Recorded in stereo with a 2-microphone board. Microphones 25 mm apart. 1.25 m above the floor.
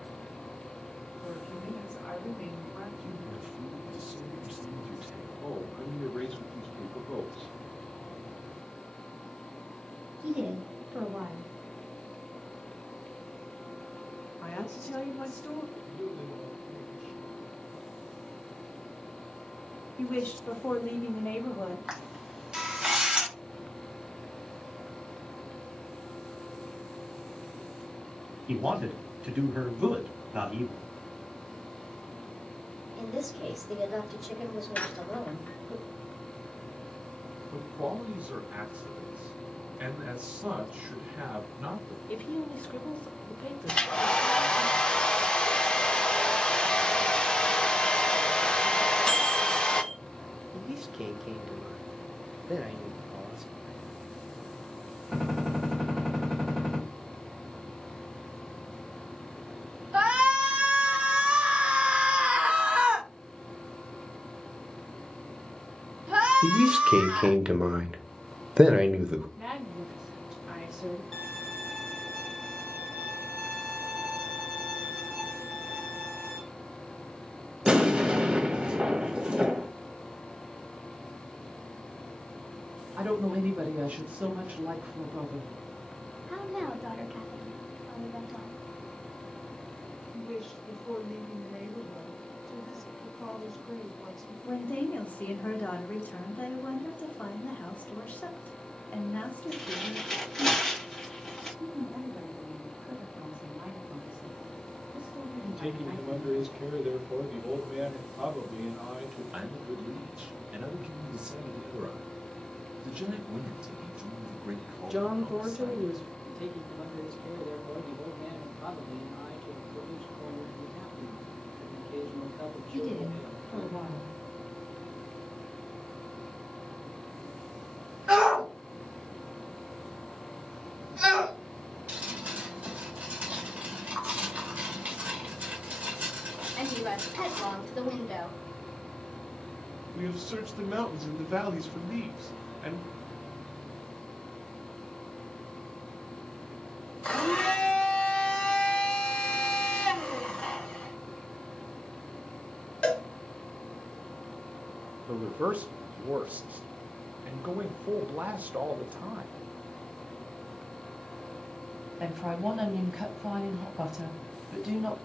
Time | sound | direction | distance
1.2 | a woman speaking | 30° left (ahead or behind) | 2.5 m
3.0 | a man speaking | 30° right (ahead or behind) | 1.9 m
5.4 | a man speaking | 30° left (ahead or behind) | 1.0 m
10.2 | a woman speaking | 60° right (ahead or behind) | 1.4 m
14.4 | a woman speaking | 55° left (ahead or behind) | 0.9 m
15.8 | a man speaking | centre (ahead or behind) | 2.5 m
20.0 | a woman speaking | 70° left (ahead or behind) | 1.1 m
21.9 | a camera shutter | 35° right (ahead or behind) | 1.7 m
28.5 | a man speaking | 50° right (ahead or behind) | 1.3 m
33.0 | a woman speaking | 5° right (ahead or behind) | 2.5 m
34.8 | a squeak | 65° left (ahead or behind) | 0.6 m
37.5 | a man speaking | 65° right (ahead or behind) | 1.6 m
42.1 | a woman speaking | 60° left (ahead or behind) | 0.8 m
43.7 | a hair dryer | 40° left (ahead or behind) | 0.6 m
49.1 | a microwave | 25° left (ahead or behind) | 0.6 m
50.5 | a man speaking | 20° right (ahead or behind) | 0.8 m
55.1 | a gunshot | 10° right (ahead or behind) | 2.5 m
59.9 | a shout | 60° right (ahead or behind) | 1.1 m
66.4 | a man speaking | 30° right (ahead or behind) | 0.7 m
69.4 | a woman speaking | 25° right (ahead or behind) | 1.4 m
71.1 | a violin | centre (ahead or behind) | 2.5 m
77.7 | an explosion | 40° right (ahead or behind) | 1.1 m
83.0 | a woman speaking | 65° right (ahead or behind) | 1.0 m
86.3 | a woman speaking | centre (ahead or behind) | 0.9 m
90.1 | a woman speaking | 5° left (ahead or behind) | 1.8 m
94.5 | a woman speaking | 80° left | 1.2 m
99.5 | tearing paper | 10° left (ahead or behind) | 3 m
101.6 | a woman speaking | 70° right (ahead or behind) | 1.1 m
105.4 | a man speaking | 15° right (ahead or behind) | 1.1 m
109.3 | a man speaking | 40° right (ahead or behind) | 1.0 m
114.9 | a woman speaking | 15° right (ahead or behind) | 0.8 m
116.2 | a man speaking | 30° left (ahead or behind) | 1.6 m
122.7 | a woman speaking | 20° left (ahead or behind) | 1.1 m
128.1 | a shout | 35° right (ahead or behind) | 2.5 m
131.9 | dripping | 75° right (ahead or behind) | 1.5 m
136.6 | a woman speaking | 15° left (ahead or behind) | 2.5 m
139.9 | a man speaking | 20° right (ahead or behind) | 1.0 m
147.0 | a blender | 40° left (ahead or behind) | 1.5 m
152.8 | a cowbell | 50° left (ahead or behind) | 0.9 m
155.1 | a man speaking | 75° right (ahead or behind) | 0.5 m
162.0 | a woman speaking | 25° right (ahead or behind) | 0.9 m